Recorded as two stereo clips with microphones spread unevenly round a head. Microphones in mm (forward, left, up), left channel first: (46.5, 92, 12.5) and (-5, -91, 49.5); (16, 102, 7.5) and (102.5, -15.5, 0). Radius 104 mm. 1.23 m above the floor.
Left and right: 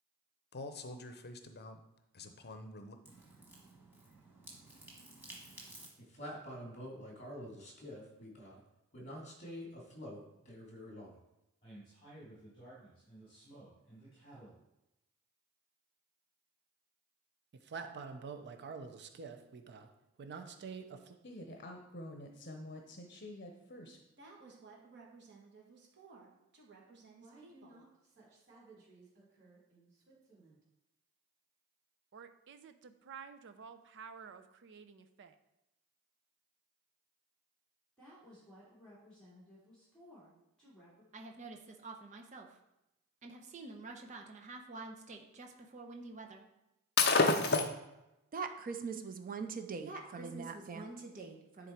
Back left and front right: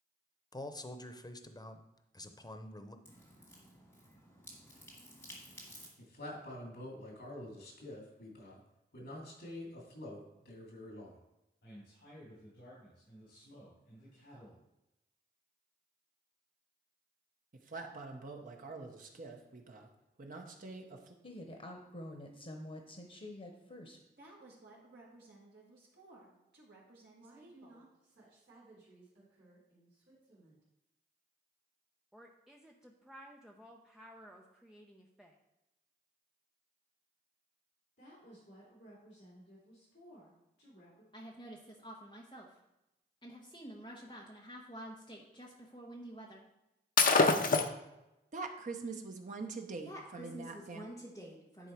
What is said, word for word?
Tall soldier faced about as upon rel- A flat-bottomed boat like our little skiff, we thought, would not stay afloat there very long. I am tired of the darkness and the smoke and the cattle. A flat-bottomed boat like our little skiff, we thought, would not stay afloat. She had outgrown it somewhat since she had first. That was what a representative was for, to represent his Why people. Why do not such savageries occur in Switzerland? Or is it deprived of all power of creating effect? That was what a representative was for, to represent... I have noticed this often myself, and have seen them rush about in a half-wild state just before windy weather. That Christmas was one to date from in that family.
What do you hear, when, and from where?
0.5 s a man speaking: 60° left, 0.7 m
3.0 s dripping: 165° right, 1.3 m
6.0 s a man speaking: 130° left, 2.5 m
11.6 s a man speaking: 140° left, 3.5 m
17.5 s a man speaking: 75° right, 0.9 m
21.2 s a woman speaking: 90° left, 0.9 m
24.2 s a woman speaking: 75° right, 1.9 m
27.2 s a woman speaking: 70° right, 3.5 m
32.1 s a woman speaking: 140° right, 0.6 m
38.0 s a woman speaking: 160° left, 3 m
41.1 s a woman speaking: 165° right, 0.8 m
47.0 s breaking glass: 120° left, 0.6 m
48.3 s a woman speaking: 60° right, 0.7 m
49.9 s a woman speaking: 155° right, 1.3 m